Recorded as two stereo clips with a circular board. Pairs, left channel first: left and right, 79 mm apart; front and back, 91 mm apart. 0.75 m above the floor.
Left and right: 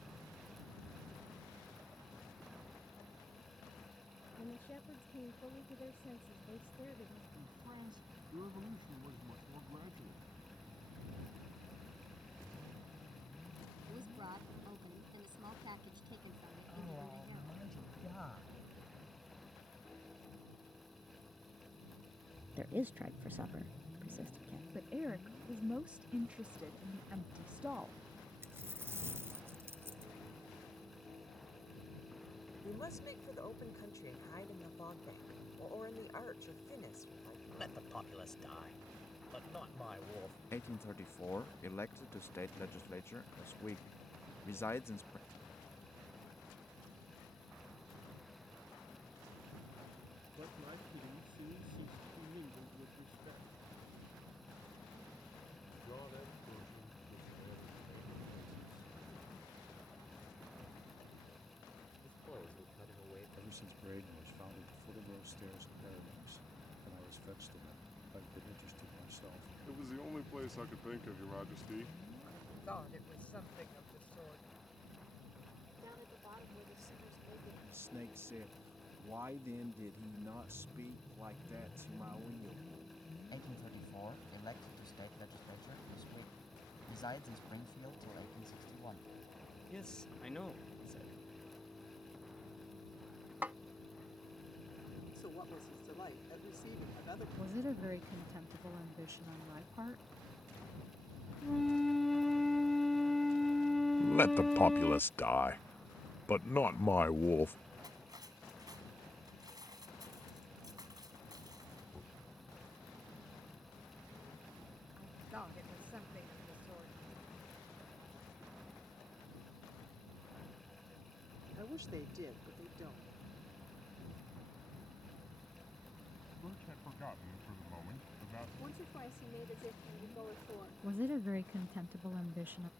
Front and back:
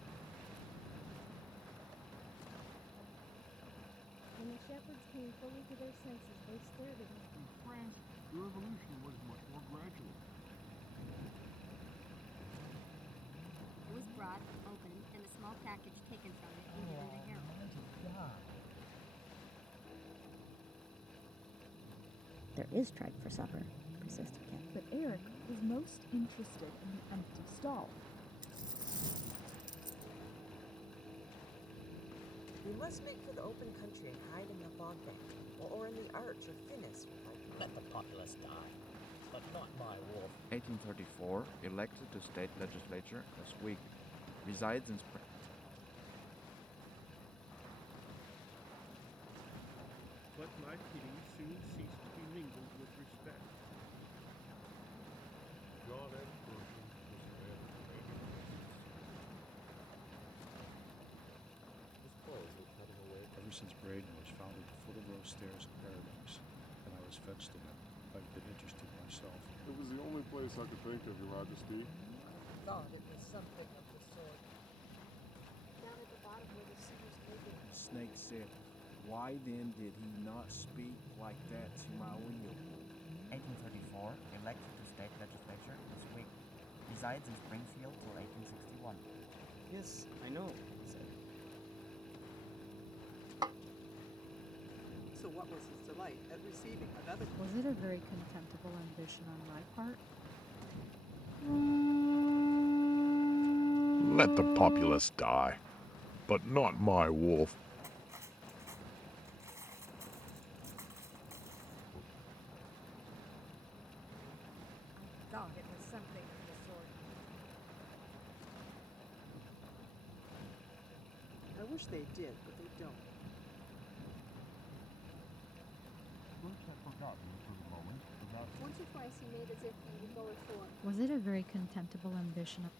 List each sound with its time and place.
4.4 s a woman speaking: 35° left
7.3 s a man speaking: 105° right
13.9 s a woman speaking: 110° right
16.7 s a man speaking: 5° left
22.6 s a woman speaking: 135° right
24.7 s a woman speaking: 20° right
28.4 s a dropped coin: 145° right
32.6 s a woman speaking: 50° left
37.5 s a man speaking: 5° left
40.5 s a man speaking: 60° left
50.4 s a man speaking: 95° right
55.8 s a man speaking: 70° left
62.0 s a man speaking: 20° left
63.4 s a man speaking: 100° right
69.7 s a man speaking: straight ahead
72.3 s a woman speaking: 20° left
75.8 s a woman speaking: 50° right
77.6 s a man speaking: 55° right
83.3 s a man speaking: 65° left
89.7 s a man speaking: 165° left
93.4 s a snare drum: 150° right
95.2 s a woman speaking: 85° left
97.4 s a woman speaking: 130° right
101.4 s a flute: straight ahead
104.0 s a man speaking: 65° left
107.8 s cutlery clinking: 120° right
111.9 s knocking: straight ahead
115.0 s a woman speaking: 140° right
121.6 s a woman speaking: 55° right
126.4 s a man speaking: 15° left
128.6 s a woman speaking: 45° left
130.8 s a woman speaking: 85° right